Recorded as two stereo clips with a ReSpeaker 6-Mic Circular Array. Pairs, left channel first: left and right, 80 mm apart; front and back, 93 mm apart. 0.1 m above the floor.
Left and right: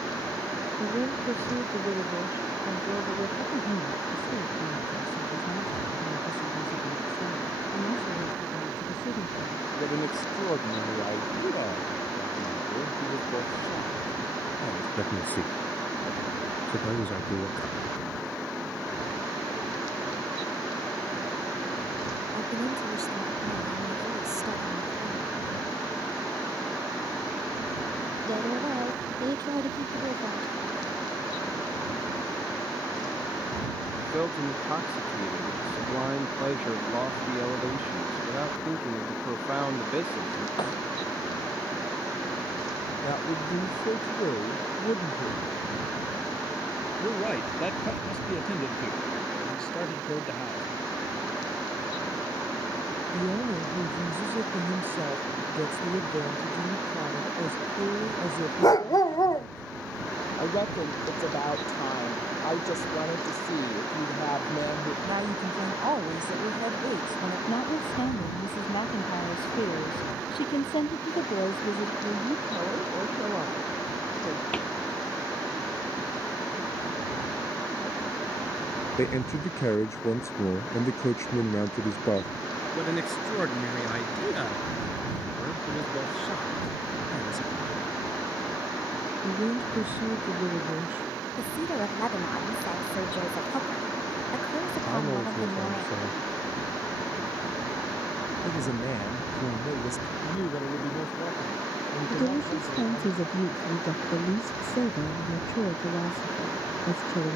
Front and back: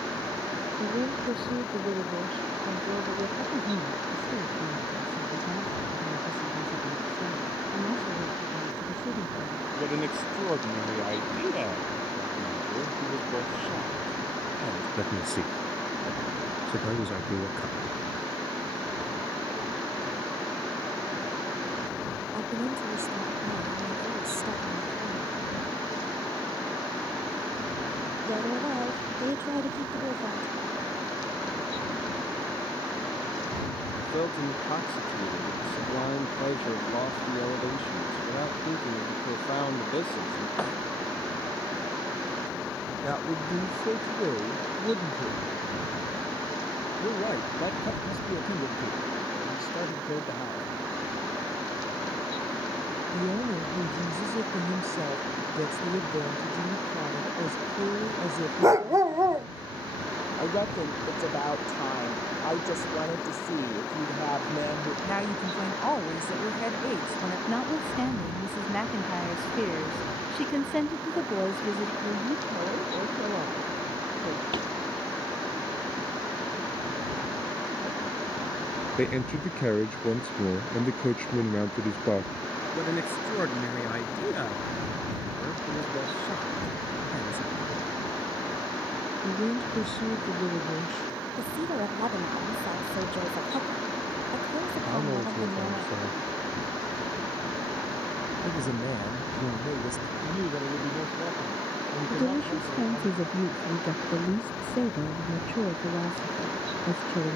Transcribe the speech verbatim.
He then pursued the little bush and drove away. How can he escape when somebody's master and the person doesn't understand? And also has to go to the city for it. What an extraordinary idea! He was both shocked and... Let me see. Suppose I drew a cup. I've been interested in that now, and my foot is stuck in my throat. Dead or alive, they try to keep the wolf out. I felt intoxicated with the sublime pleasure of lofty elevations, without thinking of the profound abysses. That would do for today, wouldn't it? You're right. That cut must be attended to. We started toward the house. The owner who uses it for himself gets the advantage in the product as clearly as if... I reckon it's about time. I just wanted to see if you'd have men who... Now you complain always that your head aches when it... Notwithstanding Missus McIntyre's fears, she consented to the boy's visit. Will you tell her or shall I? They entered the carriage once more, and the coachman mounted his buck. What an extraordinary idea! He was both shocked and surprised. The wind pursued the little bush. The cedar of Lebanon, said Sir Joseph Hooker, occurs upon one of the more... It was a man who noticed knew that it would be most welcome. The delicious fancies of youth reject the least savor of mature philosophy as children.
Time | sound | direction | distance
0.8 | a woman speaking | 150° right | ?
3.4 | a woman speaking | 100° left | ?
9.8 | a man speaking | 105° left | ?
15.0 | a man speaking | 80° left | ?
22.3 | a woman speaking | 120° right | ?
28.3 | a woman speaking | 120° right | ?
34.0 | a man speaking | 15° right | ?
40.6 | a door slam | 75° left | ?
43.0 | a man speaking | 95° left | ?
47.0 | a man speaking | 15° left | ?
53.1 | a woman speaking | 140° right | ?
58.6 | a dog barking | 130° left | ?
60.4 | a woman speaking | 55° left | ?
65.0 | a woman speaking | 65° right | ?
67.5 | a woman speaking | 90° left | ?
72.0 | a woman speaking | 155° right | ?
74.5 | a cupboard door | 160° left | ?
79.0 | a man speaking | 70° left | ?
82.7 | a man speaking | 10° left | ?
89.2 | a woman speaking | 75° right | ?
91.4 | a woman speaking | 155° left | ?
94.9 | a man speaking | 175° left | ?
98.5 | a man speaking | 40° left | ?
100.2 | a man speaking | 100° left | ?
102.1 | a woman speaking | 70° left | ?